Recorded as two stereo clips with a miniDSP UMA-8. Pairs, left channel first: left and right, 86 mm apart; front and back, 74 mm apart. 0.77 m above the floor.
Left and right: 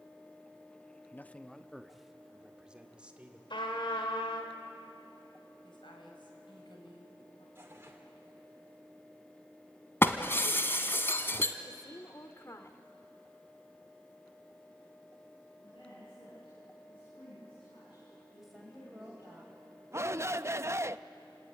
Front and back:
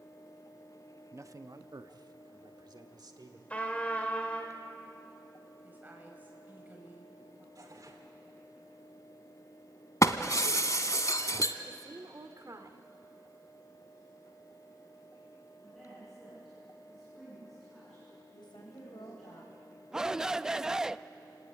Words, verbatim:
Nothing on earth can represent the state of his eyes eagerly. The same old cry. The spring was touched. The Sunday girl died.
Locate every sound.
1.1 s a man speaking: 150° left, 0.7 m; by 3.4 s 165° right, 2.5 m
3.5 s a trumpet: 70° left, 2.5 m
5.6 s a woman speaking: 110° left, 5 m
7.5 s tearing paper: 150° right, 3 m
10.0 s breaking glass: 30° left, 1.1 m
11.7 s a woman speaking: 145° left, 1.8 m
15.6 s a woman speaking: 85° left, 9 m
18.3 s a woman speaking: straight ahead, 5 m
19.9 s a shout: 105° right, 0.5 m